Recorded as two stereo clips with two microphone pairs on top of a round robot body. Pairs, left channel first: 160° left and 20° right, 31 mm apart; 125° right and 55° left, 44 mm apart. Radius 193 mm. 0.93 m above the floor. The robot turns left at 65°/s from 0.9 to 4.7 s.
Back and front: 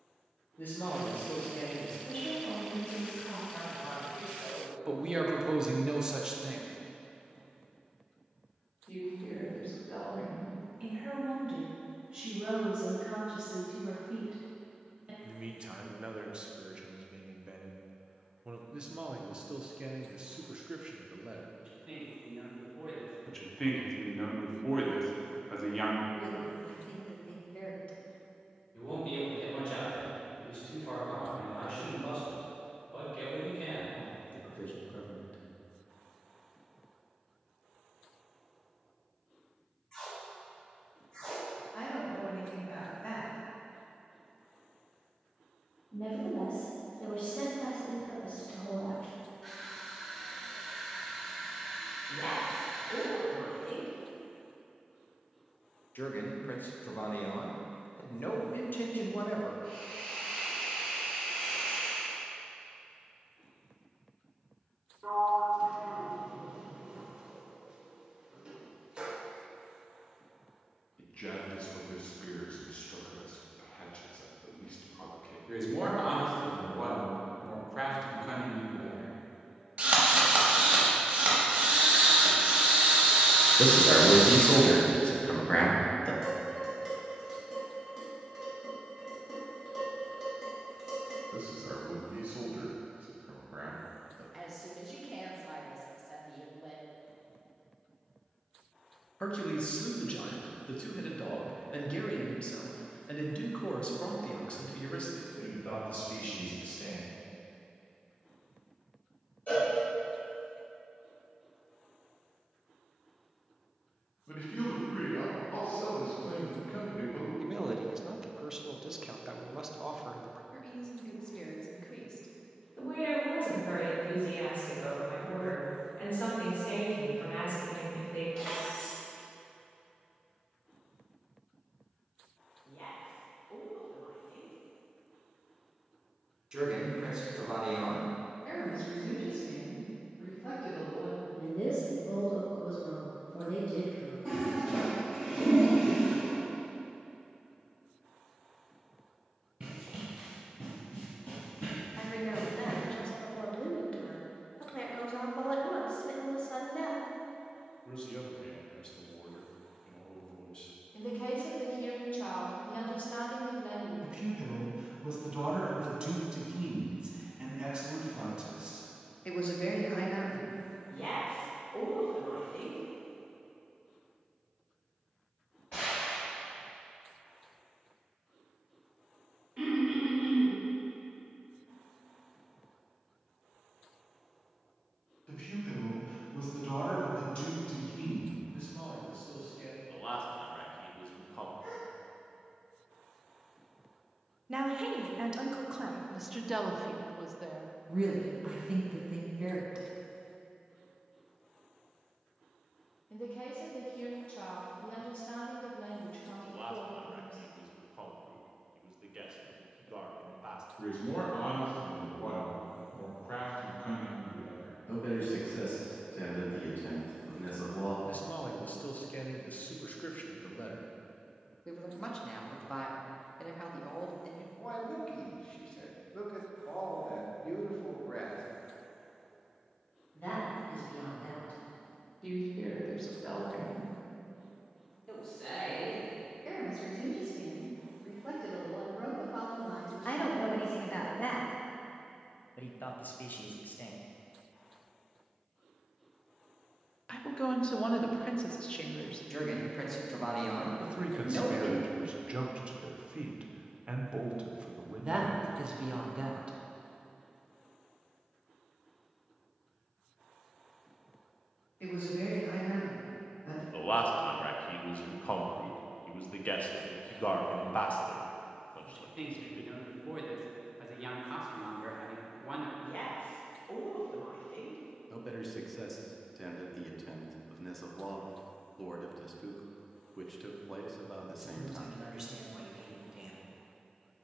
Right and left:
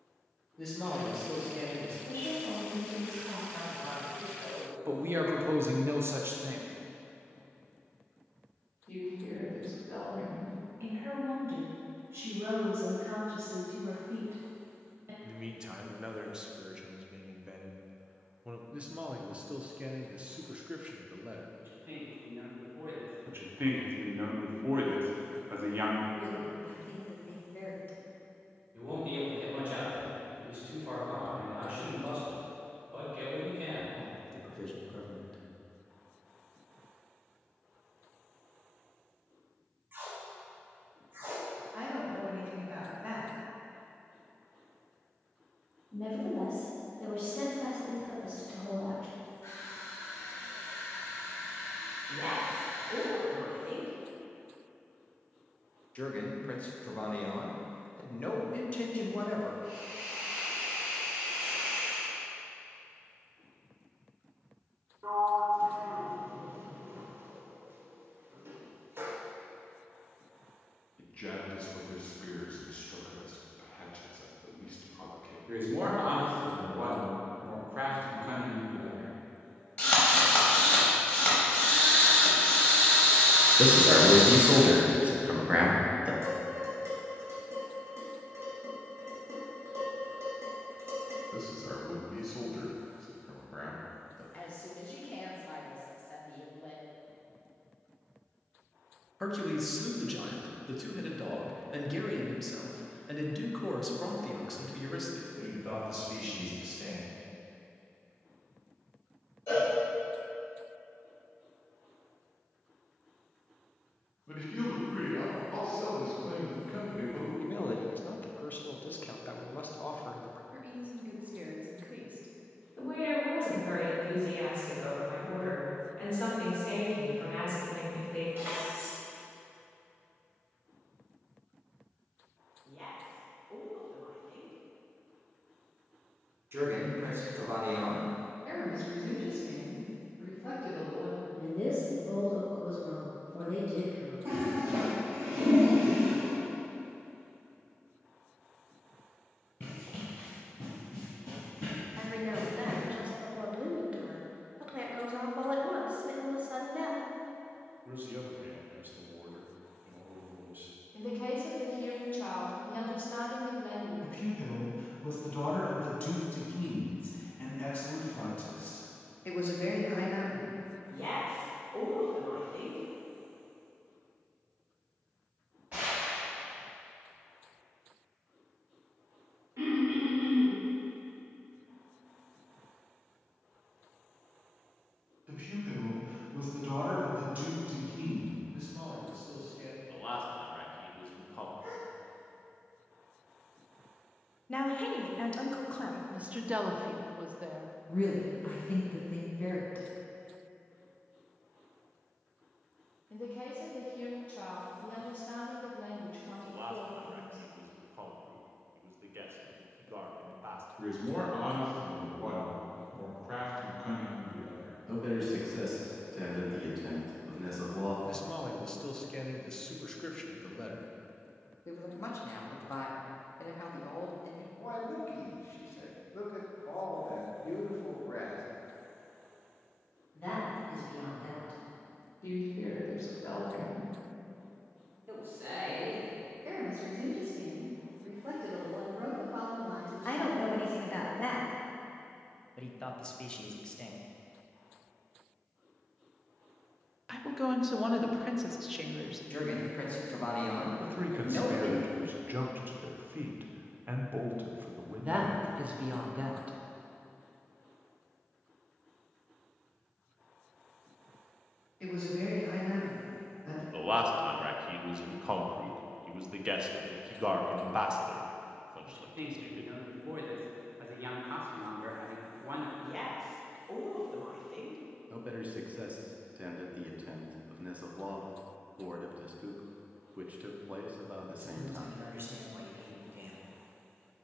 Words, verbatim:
This knowledge is still standing as pushing televisions and compact drives forward. But we are proposing no such thing. You hear this bellowing? In her wonder, she rose unconsciously to her feet. In the meantime, another excursion was being invented. One of Miss Molly was still scanning the superscription of the letter. What you think as a young dacoit? What you think as a young dacoit? As a young. Really, I think that they flirt. You won't be able to get much out of him. He's too far gone, and I shouldn't bust him. But get what you can. The provisional government. I don't know anything about that. Nevertheless, they were steadfastly purposed to hold out. Yes, or you're fated. Jurgen, Prince Trebanian, had no intention whatever. He jabbed us with their spears and struck us with the hatchets at the least provocation. There is more honesty in one, more craft and cunning in the other. This is our would-be soldier, said Grimacram. This is our would-be soldier, said Grimacram. As soon as you can, Cyrus, said the invalid. Hercules slew the giant, the two-headed dog, then Geryon himself, and in due course brought the oxen to Eurystheus. What do you thought the species extinct? But if you'll agree, I'll, I'll sell this claim to the company for the... Humility is not the personal discount that we must offer in the... Hercules' in good spirits increased. The waiter wasn't very enthusiastic over my order, and something saved me from asking him if they... Yes, or you're fated. Jurgen, Prince Trebanian. Aramis resumed his game, reflected a little. In this the fault of Cosmo, for they did come. Every now and then, just before blooming time, a plant goes off all at once, smitten with sudden death. Where's the other man? Asked the warder in a low voice. In the case of the hearing child, we understand him plainly. The pupil was the daughter of the Duc de Guines, an excellent flautist. It was a very high number. Yes, or you're fated. The pupil was the daughter of the Duc de Guines. Miss Molly was still scanning. The last Dothraki was repulsed. Now Henny and Uncle Clem. Mister Delafield was there. Really, I think that they flirt. In the case of the hearing child, the understanding of language comes the before the Dothraki was repulsed. He was the guest of the Kigargan ambassador. There is more honesty in the one, more craft and cunning in the other. No better success attended the attempt of Nezahua. Miss Molly was still scanning the superscription of the letter. We've learned much now about the Bible, and of how the old and new... Why, looky, she said. Look at all that beautiful grass. That is beyond doubt. You hear this bellowing? Who'll say? Aramis resumed his game, reflected a little, and wrote the following lines which... I don't know anything about that. But he thought the species extinct. I will go into one of the princess's chambers. Jurgen, Prince Trebanian. The three conspirators no jumped to their feet and bolted for the window. That is beyond doubt. It was a very high number. But the last Dothraki was in Konkroot. He was the guest of the Kigargan ambassador, much like he stated. Young before this, as a young costermonger having one... Yes, all of them, I think. No better success attended the attempt of Nezahua, Lord of Tespuk, which took place about the same time. I can understand why you hated the family.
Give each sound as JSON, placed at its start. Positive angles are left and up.
{"t": 0.6, "sound": "a man speaking", "azimuth_deg": 155, "distance_m": 0.8}
{"t": 2.0, "sound": "a woman speaking", "azimuth_deg": -135, "distance_m": 1.5}
{"t": 3.5, "sound": "a man speaking", "azimuth_deg": -170, "distance_m": 2.0}
{"t": 4.8, "sound": "a man speaking", "azimuth_deg": 50, "distance_m": 0.6}
{"t": 8.9, "sound": "a woman speaking", "azimuth_deg": 180, "distance_m": 1.7}
{"t": 10.8, "sound": "a woman speaking", "azimuth_deg": 40, "distance_m": 0.8}
{"t": 15.2, "sound": "a man speaking", "azimuth_deg": 5, "distance_m": 0.6}
{"t": 18.7, "sound": "a man speaking", "azimuth_deg": 20, "distance_m": 0.5}
{"t": 21.6, "sound": "a man speaking", "azimuth_deg": 45, "distance_m": 1.2}
{"t": 23.3, "sound": "a man speaking", "azimuth_deg": 85, "distance_m": 0.7}
{"t": 26.1, "sound": "a woman speaking", "azimuth_deg": -160, "distance_m": 1.1}
{"t": 28.7, "sound": "a man speaking", "azimuth_deg": 120, "distance_m": 1.9}
{"t": 34.0, "sound": "a man speaking", "azimuth_deg": 160, "distance_m": 0.9}
{"t": 39.9, "sound": "tape being pulled", "azimuth_deg": 100, "distance_m": 0.9}
{"t": 41.7, "sound": "a woman speaking", "azimuth_deg": 115, "distance_m": 1.1}
{"t": 45.9, "sound": "a woman speaking", "azimuth_deg": 165, "distance_m": 1.6}
{"t": 49.4, "sound": "crushing", "azimuth_deg": -110, "distance_m": 0.6}
{"t": 52.1, "sound": "a woman speaking", "azimuth_deg": 105, "distance_m": 1.1}
{"t": 56.0, "sound": "a man speaking", "azimuth_deg": 175, "distance_m": 0.6}
{"t": 59.6, "sound": "a hiss", "azimuth_deg": 130, "distance_m": 1.7}
{"t": 65.0, "sound": "a sliding door", "azimuth_deg": 45, "distance_m": 0.7}
{"t": 71.0, "sound": "a man speaking", "azimuth_deg": -175, "distance_m": 0.9}
{"t": 75.5, "sound": "a man speaking", "azimuth_deg": 75, "distance_m": 1.2}
{"t": 79.8, "sound": "a drill", "azimuth_deg": -65, "distance_m": 0.7}
{"t": 83.6, "sound": "a man speaking", "azimuth_deg": 115, "distance_m": 0.7}
{"t": 86.2, "sound": "dishes clattering", "azimuth_deg": 75, "distance_m": 1.0}
{"t": 91.3, "sound": "a man speaking", "azimuth_deg": -40, "distance_m": 0.6}
{"t": 94.3, "sound": "a woman speaking", "azimuth_deg": -105, "distance_m": 0.8}
{"t": 99.2, "sound": "a man speaking", "azimuth_deg": 145, "distance_m": 0.9}
{"t": 105.4, "sound": "a man speaking", "azimuth_deg": 140, "distance_m": 1.7}
{"t": 109.5, "sound": "a cowbell", "azimuth_deg": -155, "distance_m": 1.6}
{"t": 114.3, "sound": "a man speaking", "azimuth_deg": 175, "distance_m": 1.3}
{"t": 117.4, "sound": "a man speaking", "azimuth_deg": -85, "distance_m": 0.6}
{"t": 120.5, "sound": "a woman speaking", "azimuth_deg": 100, "distance_m": 0.8}
{"t": 122.8, "sound": "a woman speaking", "azimuth_deg": 180, "distance_m": 1.8}
{"t": 128.3, "sound": "keys jangling", "azimuth_deg": 95, "distance_m": 1.4}
{"t": 132.7, "sound": "a woman speaking", "azimuth_deg": 155, "distance_m": 1.8}
{"t": 136.5, "sound": "a man speaking", "azimuth_deg": 50, "distance_m": 1.4}
{"t": 138.4, "sound": "a woman speaking", "azimuth_deg": -165, "distance_m": 1.7}
{"t": 141.3, "sound": "a woman speaking", "azimuth_deg": 180, "distance_m": 0.7}
{"t": 144.2, "sound": "a toilet flushing", "azimuth_deg": 95, "distance_m": 0.7}
{"t": 149.6, "sound": "running footsteps", "azimuth_deg": -75, "distance_m": 1.2}
{"t": 152.0, "sound": "a woman speaking", "azimuth_deg": 110, "distance_m": 0.9}
{"t": 157.8, "sound": "a man speaking", "azimuth_deg": 100, "distance_m": 0.7}
{"t": 160.9, "sound": "a woman speaking", "azimuth_deg": -170, "distance_m": 1.2}
{"t": 164.0, "sound": "a man speaking", "azimuth_deg": -80, "distance_m": 1.2}
{"t": 169.2, "sound": "a man speaking", "azimuth_deg": -155, "distance_m": 0.9}
{"t": 170.9, "sound": "a woman speaking", "azimuth_deg": -165, "distance_m": 1.4}
{"t": 175.7, "sound": "a gunshot", "azimuth_deg": 125, "distance_m": 1.1}
{"t": 179.6, "sound": "throat clearing", "azimuth_deg": 65, "distance_m": 0.8}
{"t": 185.3, "sound": "a man speaking", "azimuth_deg": 110, "distance_m": 1.4}
{"t": 188.5, "sound": "a man speaking", "azimuth_deg": 115, "distance_m": 1.9}
{"t": 189.9, "sound": "a man speaking", "azimuth_deg": -170, "distance_m": 0.9}
{"t": 191.6, "sound": "a gasp", "azimuth_deg": 100, "distance_m": 0.8}
{"t": 194.5, "sound": "a woman speaking", "azimuth_deg": -70, "distance_m": 0.7}
{"t": 196.1, "sound": "a woman speaking", "azimuth_deg": 60, "distance_m": 0.5}
{"t": 197.9, "sound": "a woman speaking", "azimuth_deg": -80, "distance_m": 1.3}
{"t": 203.1, "sound": "a woman speaking", "azimuth_deg": -170, "distance_m": 0.8}
{"t": 206.4, "sound": "a man speaking", "azimuth_deg": 45, "distance_m": 0.7}
{"t": 210.8, "sound": "a man speaking", "azimuth_deg": 140, "distance_m": 1.0}
{"t": 214.9, "sound": "a man speaking", "azimuth_deg": 150, "distance_m": 1.3}
{"t": 218.0, "sound": "a man speaking", "azimuth_deg": 165, "distance_m": 0.6}
{"t": 221.7, "sound": "a man speaking", "azimuth_deg": -130, "distance_m": 0.6}
{"t": 224.6, "sound": "a man speaking", "azimuth_deg": -135, "distance_m": 0.8}
{"t": 230.1, "sound": "a woman speaking", "azimuth_deg": -170, "distance_m": 1.9}
{"t": 232.2, "sound": "a woman speaking", "azimuth_deg": -115, "distance_m": 0.9}
{"t": 235.1, "sound": "a man speaking", "azimuth_deg": 95, "distance_m": 1.3}
{"t": 236.4, "sound": "a woman speaking", "azimuth_deg": 85, "distance_m": 0.8}
{"t": 240.1, "sound": "a woman speaking", "azimuth_deg": -170, "distance_m": 0.8}
{"t": 242.6, "sound": "a man speaking", "azimuth_deg": 165, "distance_m": 0.6}
{"t": 247.1, "sound": "a woman speaking", "azimuth_deg": 130, "distance_m": 0.6}
{"t": 249.3, "sound": "a man speaking", "azimuth_deg": -130, "distance_m": 0.9}
{"t": 250.8, "sound": "a man speaking", "azimuth_deg": 30, "distance_m": 0.6}
{"t": 255.0, "sound": "a woman speaking", "azimuth_deg": 25, "distance_m": 0.7}
{"t": 261.8, "sound": "a man speaking", "azimuth_deg": 165, "distance_m": 1.4}
{"t": 263.7, "sound": "a man speaking", "azimuth_deg": 125, "distance_m": 0.5}
{"t": 268.9, "sound": "a man speaking", "azimuth_deg": 55, "distance_m": 0.9}
{"t": 272.8, "sound": "a woman speaking", "azimuth_deg": 140, "distance_m": 1.0}
{"t": 275.1, "sound": "a man speaking", "azimuth_deg": 80, "distance_m": 0.7}
{"t": 281.4, "sound": "a man speaking", "azimuth_deg": 55, "distance_m": 0.9}